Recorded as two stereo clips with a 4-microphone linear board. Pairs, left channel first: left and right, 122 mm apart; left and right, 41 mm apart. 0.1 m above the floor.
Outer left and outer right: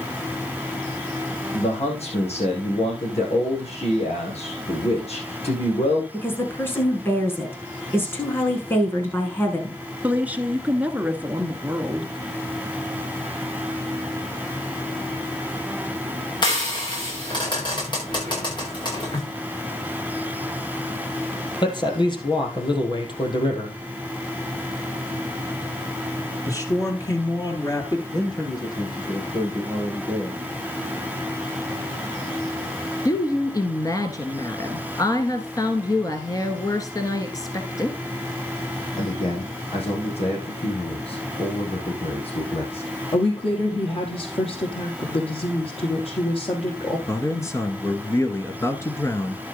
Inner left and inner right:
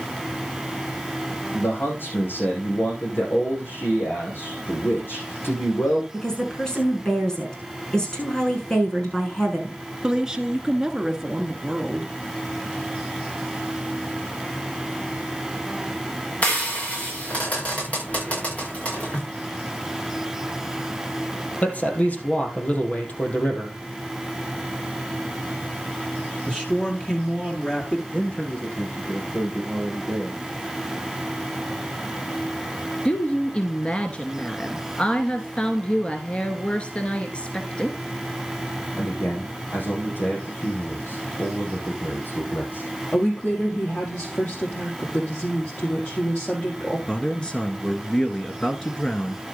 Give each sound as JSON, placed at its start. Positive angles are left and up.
{"t": 1.5, "sound": "a man speaking", "side_deg": 60, "distance_m": 6.0}
{"t": 6.1, "sound": "a woman speaking", "side_deg": 20, "distance_m": 6.0}
{"t": 10.0, "sound": "a woman speaking", "side_deg": -15, "distance_m": 1.3}
{"t": 16.4, "sound": "frying", "side_deg": 35, "distance_m": 7.0}
{"t": 21.6, "sound": "a man speaking", "side_deg": 40, "distance_m": 3.0}
{"t": 26.5, "sound": "a man speaking", "side_deg": 25, "distance_m": 1.7}
{"t": 28.1, "sound": "a man speaking", "side_deg": 35, "distance_m": 5.5}
{"t": 33.0, "sound": "a woman speaking", "side_deg": 30, "distance_m": 1.4}
{"t": 39.0, "sound": "a man speaking", "side_deg": 55, "distance_m": 4.5}
{"t": 43.1, "sound": "a woman speaking", "side_deg": 55, "distance_m": 3.5}
{"t": 47.1, "sound": "a man speaking", "side_deg": 25, "distance_m": 1.5}